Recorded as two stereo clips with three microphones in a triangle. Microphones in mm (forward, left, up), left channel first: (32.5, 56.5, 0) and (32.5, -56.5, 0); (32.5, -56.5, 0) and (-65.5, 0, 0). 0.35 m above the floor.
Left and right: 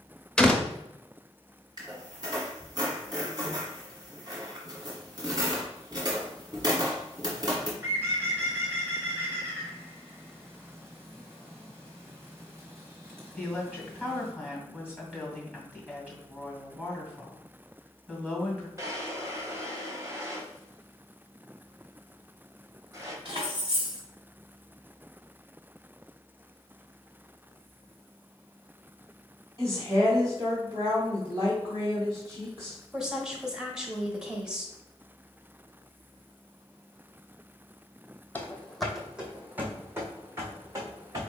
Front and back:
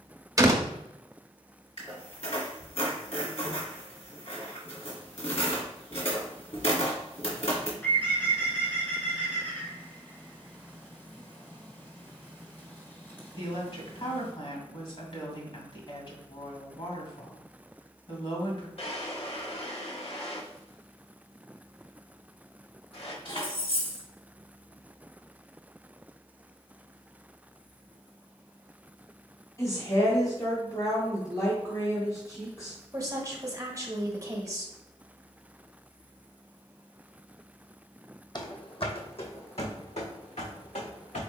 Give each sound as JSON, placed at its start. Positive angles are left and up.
{"t": 0.4, "sound": "a door slam", "azimuth_deg": 160, "distance_m": 0.5}
{"t": 1.8, "sound": "a squeak", "azimuth_deg": -40, "distance_m": 1.6}
{"t": 7.8, "sound": "a bird", "azimuth_deg": -75, "distance_m": 1.5}
{"t": 13.3, "sound": "a woman speaking", "azimuth_deg": -10, "distance_m": 2.0}
{"t": 18.8, "sound": "a drawer", "azimuth_deg": -30, "distance_m": 1.0}
{"t": 23.2, "sound": "keys jangling", "azimuth_deg": -50, "distance_m": 1.9}
{"t": 29.6, "sound": "a woman speaking", "azimuth_deg": -60, "distance_m": 1.5}
{"t": 32.9, "sound": "a woman speaking", "azimuth_deg": -170, "distance_m": 1.1}
{"t": 38.4, "sound": "running footsteps", "azimuth_deg": 15, "distance_m": 0.7}